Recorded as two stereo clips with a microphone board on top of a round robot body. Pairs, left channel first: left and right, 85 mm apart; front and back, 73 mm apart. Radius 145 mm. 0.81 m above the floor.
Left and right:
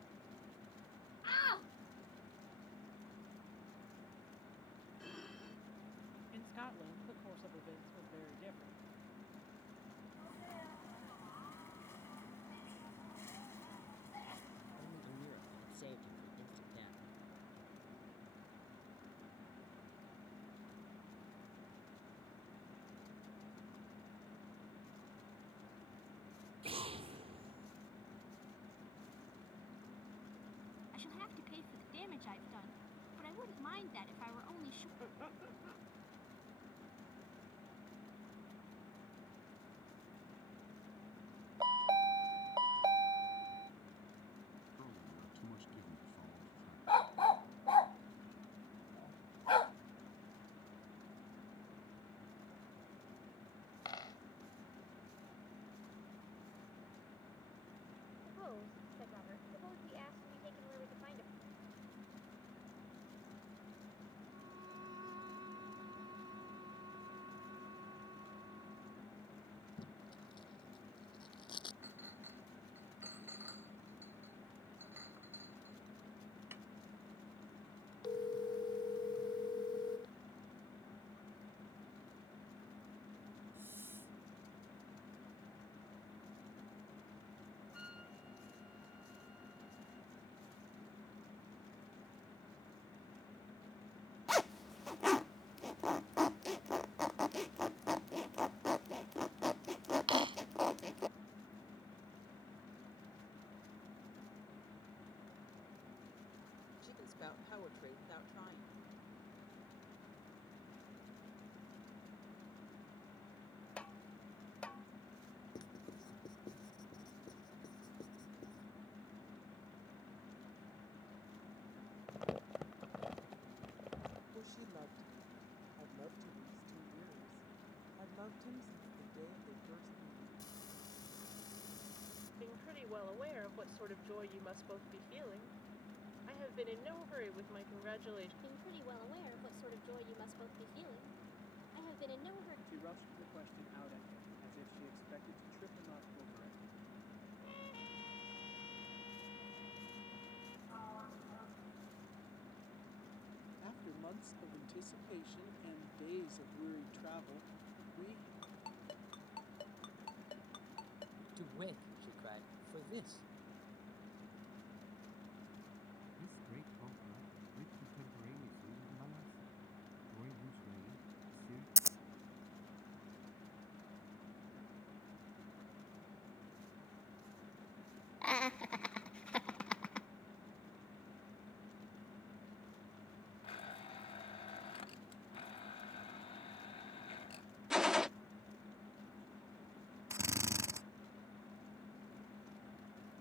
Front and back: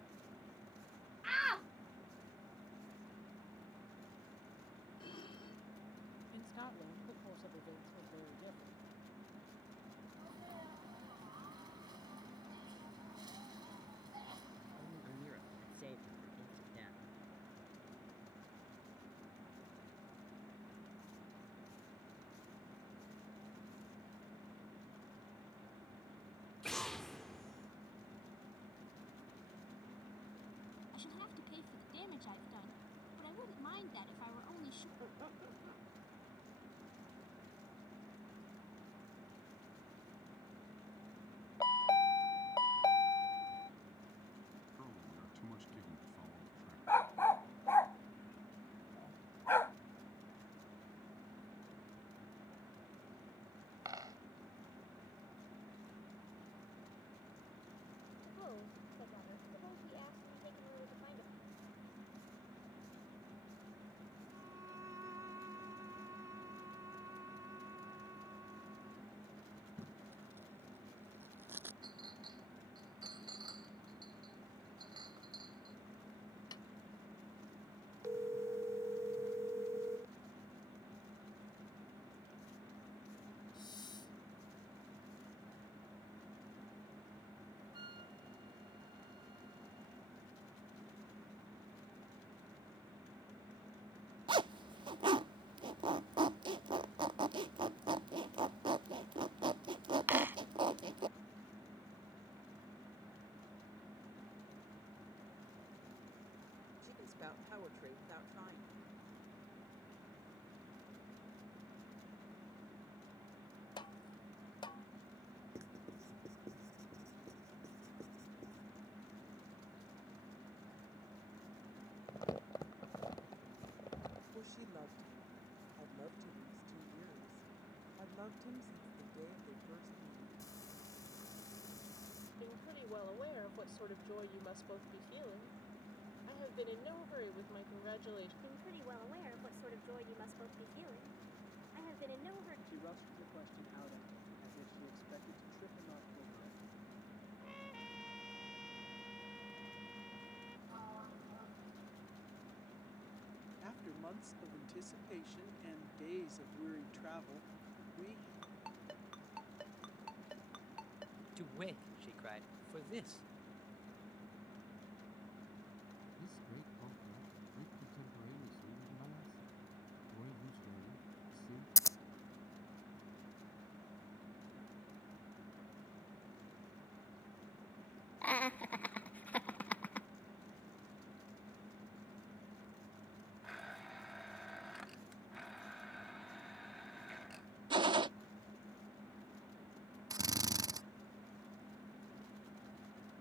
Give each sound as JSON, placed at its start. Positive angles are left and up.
{"t": 1.2, "sound": "a shout", "azimuth_deg": 100}
{"t": 5.0, "sound": "dishes clattering", "azimuth_deg": 5}
{"t": 6.3, "sound": "a man speaking", "azimuth_deg": 15}
{"t": 10.2, "sound": "a sneeze", "azimuth_deg": 150}
{"t": 14.8, "sound": "a man speaking", "azimuth_deg": 105}
{"t": 26.6, "sound": "an explosion", "azimuth_deg": -85}
{"t": 30.9, "sound": "a woman speaking", "azimuth_deg": 15}
{"t": 35.0, "sound": "laughter", "azimuth_deg": 175}
{"t": 41.6, "sound": "a chime", "azimuth_deg": -45}
{"t": 44.8, "sound": "a man speaking", "azimuth_deg": 90}
{"t": 46.9, "sound": "a dog barking", "azimuth_deg": 60}
{"t": 53.9, "sound": "a dropped coin", "azimuth_deg": 130}
{"t": 58.2, "sound": "a woman speaking", "azimuth_deg": 10}
{"t": 64.3, "sound": "a violin", "azimuth_deg": -130}
{"t": 69.8, "sound": "tape being pulled", "azimuth_deg": 115}
{"t": 71.8, "sound": "a clink", "azimuth_deg": -155}
{"t": 76.5, "sound": "a snare drum", "azimuth_deg": -25}
{"t": 78.0, "sound": "a phone ringing", "azimuth_deg": 125}
{"t": 83.5, "sound": "a hiss", "azimuth_deg": -25}
{"t": 87.7, "sound": "a flute", "azimuth_deg": -170}
{"t": 94.3, "sound": "a zipper", "azimuth_deg": 180}
{"t": 100.1, "sound": "a dropped coin", "azimuth_deg": -115}
{"t": 106.8, "sound": "a woman speaking", "azimuth_deg": 130}
{"t": 113.8, "sound": "tapping", "azimuth_deg": 15}
{"t": 115.5, "sound": "writing", "azimuth_deg": 125}
{"t": 122.1, "sound": "crumpling", "azimuth_deg": -5}
{"t": 124.3, "sound": "a woman speaking", "azimuth_deg": -140}
{"t": 130.4, "sound": "frying", "azimuth_deg": 45}
{"t": 132.4, "sound": "a woman speaking", "azimuth_deg": -15}
{"t": 138.4, "sound": "a woman speaking", "azimuth_deg": 120}
{"t": 142.7, "sound": "a man speaking", "azimuth_deg": 30}
{"t": 147.4, "sound": "a trumpet", "azimuth_deg": 95}
{"t": 150.7, "sound": "a sliding door", "azimuth_deg": 155}
{"t": 153.6, "sound": "a woman speaking", "azimuth_deg": 90}
{"t": 158.4, "sound": "a ringtone", "azimuth_deg": 105}
{"t": 161.4, "sound": "a man speaking", "azimuth_deg": -100}
{"t": 166.2, "sound": "a man speaking", "azimuth_deg": -25}
{"t": 171.8, "sound": "scissors", "azimuth_deg": -40}
{"t": 178.2, "sound": "laughter", "azimuth_deg": 30}
{"t": 183.4, "sound": "a blender", "azimuth_deg": 90}
{"t": 187.7, "sound": "a gunshot", "azimuth_deg": -175}
{"t": 190.1, "sound": "a drill", "azimuth_deg": -145}